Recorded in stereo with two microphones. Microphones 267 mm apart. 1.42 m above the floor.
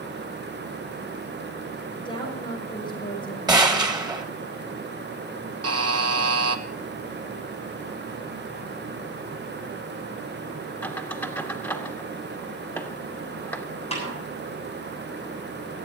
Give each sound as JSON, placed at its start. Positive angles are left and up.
{"t": 2.0, "sound": "a woman speaking", "side_deg": 20, "distance_m": 6.5}
{"t": 3.5, "sound": "a gunshot", "side_deg": -15, "distance_m": 1.5}
{"t": 5.6, "sound": "a buzzer", "side_deg": -65, "distance_m": 1.3}
{"t": 10.8, "sound": "a squeak", "side_deg": 5, "distance_m": 1.4}
{"t": 13.9, "sound": "a snare drum", "side_deg": 25, "distance_m": 8.0}